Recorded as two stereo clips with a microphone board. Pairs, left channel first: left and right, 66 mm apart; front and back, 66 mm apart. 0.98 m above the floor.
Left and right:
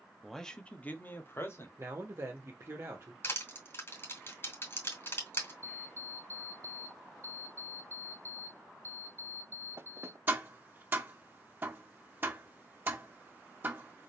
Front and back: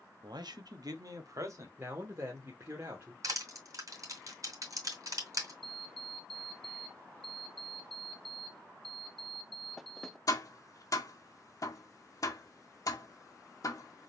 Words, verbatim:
Why should you give me a present? Now and then he peered out.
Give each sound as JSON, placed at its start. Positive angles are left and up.
{"t": 0.2, "sound": "a man speaking", "azimuth_deg": 180, "distance_m": 1.1}
{"t": 1.8, "sound": "a man speaking", "azimuth_deg": -125, "distance_m": 1.7}
{"t": 3.2, "sound": "crushing", "azimuth_deg": 145, "distance_m": 3.0}
{"t": 5.6, "sound": "an alarm clock", "azimuth_deg": -80, "distance_m": 0.5}
{"t": 10.3, "sound": "tapping", "azimuth_deg": -30, "distance_m": 1.4}